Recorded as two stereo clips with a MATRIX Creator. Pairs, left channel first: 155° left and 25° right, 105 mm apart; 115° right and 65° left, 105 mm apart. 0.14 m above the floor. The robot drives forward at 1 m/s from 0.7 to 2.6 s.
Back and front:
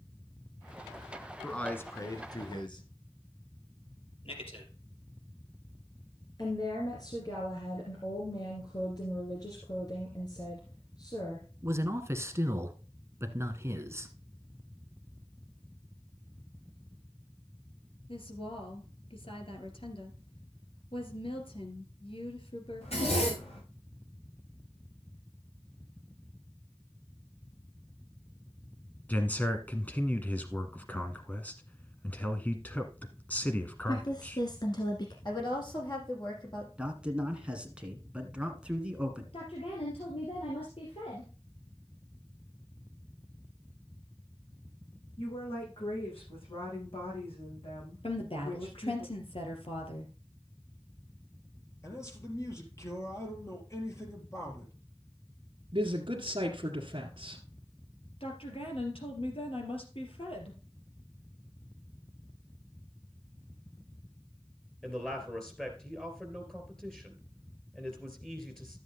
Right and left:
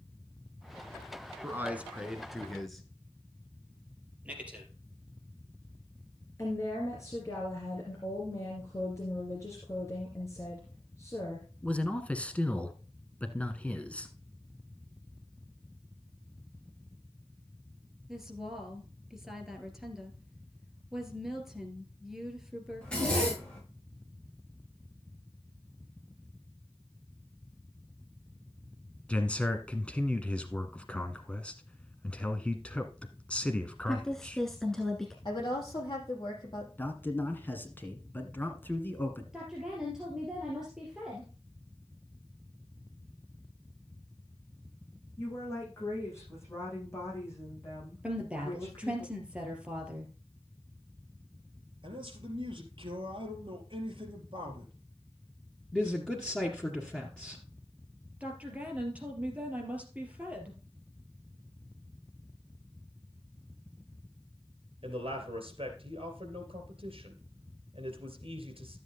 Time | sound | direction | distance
1.4 | a man speaking | 80° left | 1.1 m
4.2 | a man speaking | 145° left | 4 m
6.4 | a woman speaking | 165° right | 2.5 m
11.6 | a man speaking | 50° right | 1.3 m
18.1 | a woman speaking | 155° left | 2.5 m
22.8 | a zipper | 170° left | 6.5 m
29.1 | a man speaking | 165° right | 1.1 m
33.9 | a woman speaking | 165° left | 1.4 m
35.2 | a woman speaking | 160° right | 4.5 m
36.8 | a man speaking | 85° right | 1.6 m
39.3 | a woman speaking | 155° left | 3 m
45.2 | a woman speaking | 175° right | 7.5 m
48.0 | a woman speaking | 145° left | 3 m
51.8 | a man speaking | 100° left | 4 m
55.7 | a man speaking | 30° right | 1.8 m
58.2 | a woman speaking | 145° left | 3 m
64.8 | a man speaking | 75° left | 3 m